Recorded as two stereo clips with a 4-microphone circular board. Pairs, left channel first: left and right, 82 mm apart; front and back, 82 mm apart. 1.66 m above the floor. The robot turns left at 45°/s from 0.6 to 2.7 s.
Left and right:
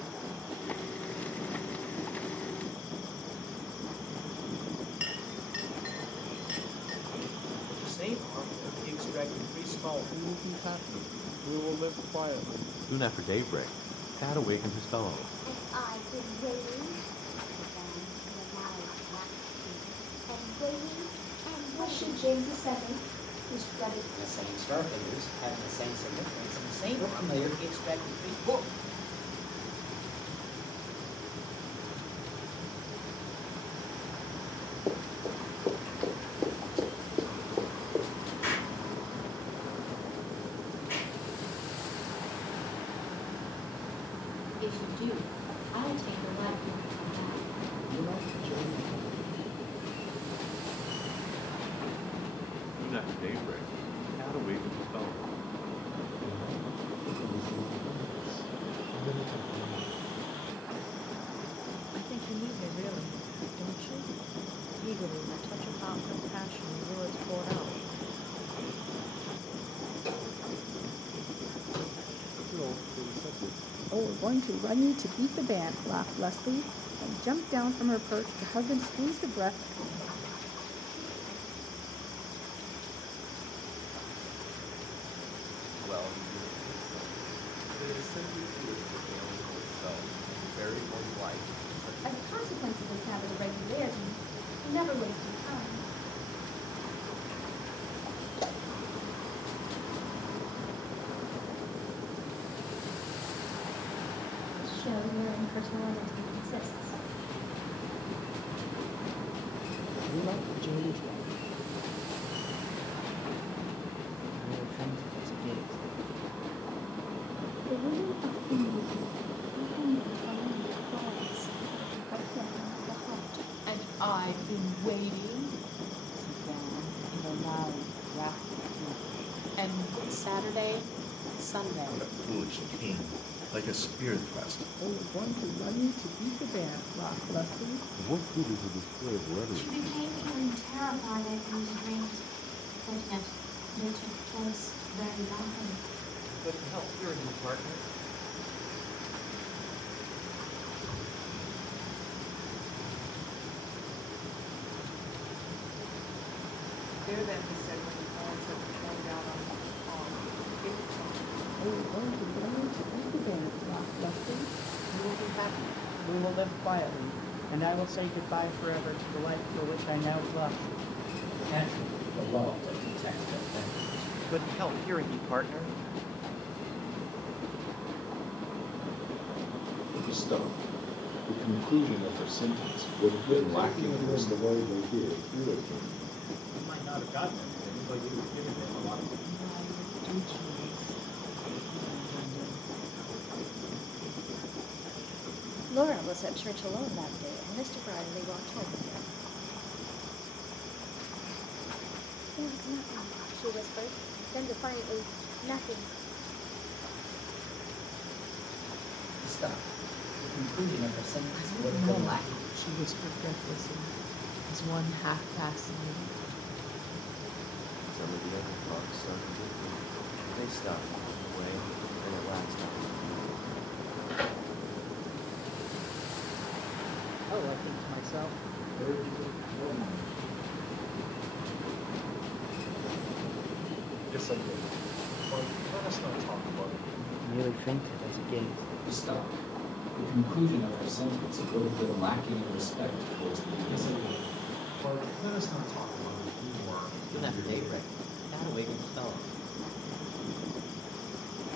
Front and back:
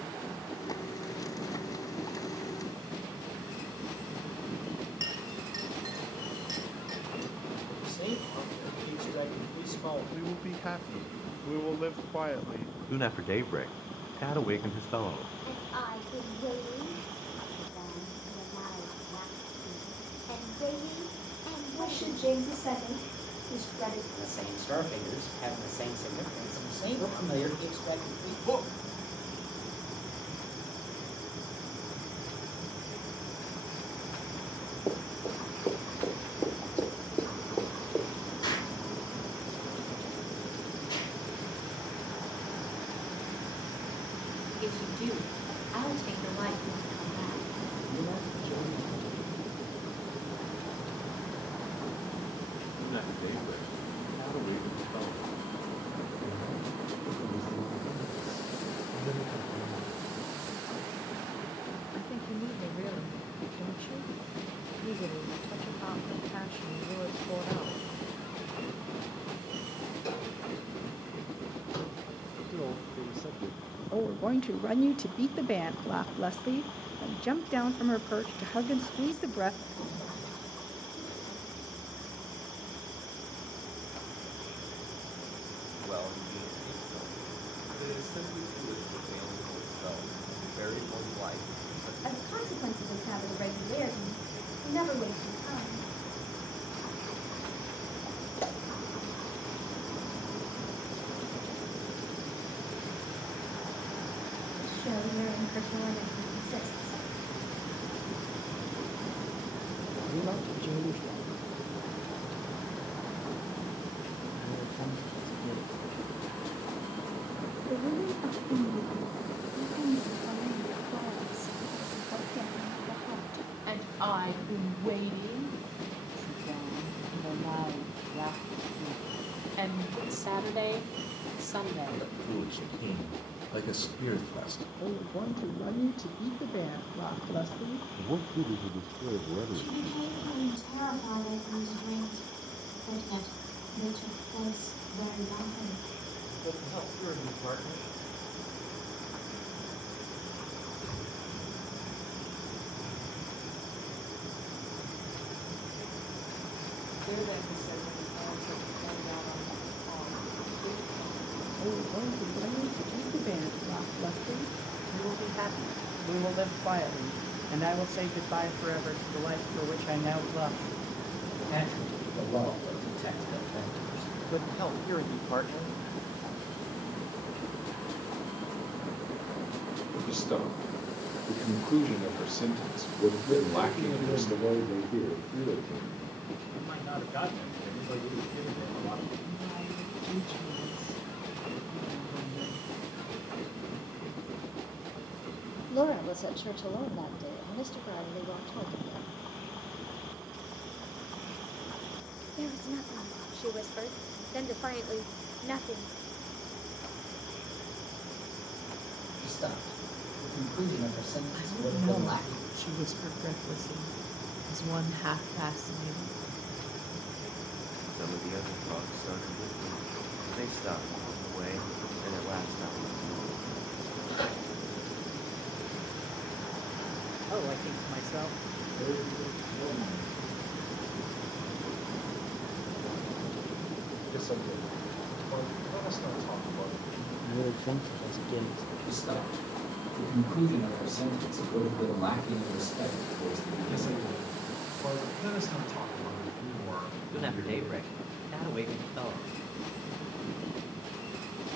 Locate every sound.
5.0 s a clink: 160° right, 0.9 m
7.7 s a man speaking: 5° left, 2.5 m
10.1 s a man speaking: 85° right, 0.5 m
12.9 s a man speaking: 60° left, 0.7 m
15.4 s a woman speaking: 45° left, 1.3 m
21.7 s a woman speaking: 65° left, 4 m
24.1 s a man speaking: 65° left, 4.5 m
26.6 s a man speaking: 5° left, 3 m
28.4 s a shout: 70° right, 1.1 m
34.9 s running footsteps: 50° left, 2 m; by 38.0 s 75° right, 1.7 m
38.4 s an explosion: 30° left, 4.5 m
44.6 s a woman speaking: 95° left, 4.5 m
47.9 s a man speaking: 20° left, 7 m
52.8 s a man speaking: 20° left, 1.5 m
56.2 s a man speaking: 90° left, 1.6 m
61.9 s a woman speaking: 40° left, 0.6 m
67.5 s a rattle: 50° left, 7 m
72.5 s a man speaking: 110° right, 0.5 m
73.9 s a woman speaking: 70° right, 0.5 m
79.6 s a splash: 35° left, 6.5 m
85.8 s a man speaking: 140° right, 1.9 m
92.0 s a woman speaking: 50° left, 3.5 m
98.4 s a pop: 65° left, 2 m
104.6 s a woman speaking: 70° left, 3.5 m
110.1 s a man speaking: 115° left, 1.3 m
114.4 s a man speaking: 5° right, 1.9 m
117.6 s a woman speaking: 130° right, 1.0 m
123.7 s a woman speaking: 135° left, 1.5 m
130.1 s a woman speaking: 140° right, 1.2 m
131.9 s a man speaking: 5° right, 1.8 m
134.8 s a woman speaking: 40° left, 1.0 m
138.0 s a man speaking: 160° left, 0.6 m
139.5 s a woman speaking: 10° left, 5.5 m
146.3 s a man speaking: 15° left, 2.5 m
150.8 s breathing: 80° left, 1.8 m
157.1 s a woman speaking: 15° left, 4 m
161.6 s a woman speaking: 110° left, 1.0 m
164.9 s a man speaking: 125° left, 1.2 m
171.5 s a man speaking: 55° left, 5 m
174.2 s a man speaking: 5° right, 1.0 m
180.1 s a man speaking: 85° left, 2.5 m
183.3 s a man speaking: 80° left, 2.5 m
186.5 s a man speaking: 55° left, 3 m
189.2 s a woman speaking: 105° left, 2.5 m
195.7 s a woman speaking: straight ahead, 1.3 m
202.4 s a woman speaking: 95° left, 0.7 m
209.2 s a man speaking: 35° left, 6.5 m
211.3 s a woman speaking: 135° left, 1.3 m
217.9 s a man speaking: 115° left, 1.4 m
224.1 s tearing paper: 15° left, 5.5 m
227.3 s a man speaking: 120° right, 1.0 m
228.7 s a man speaking: 40° left, 5.5 m
234.1 s a man speaking: 5° left, 2.5 m
237.2 s a man speaking: 20° left, 0.6 m
238.8 s a man speaking: 50° left, 8.5 m
243.7 s a man speaking: 115° left, 5.5 m
247.1 s a man speaking: 110° left, 1.5 m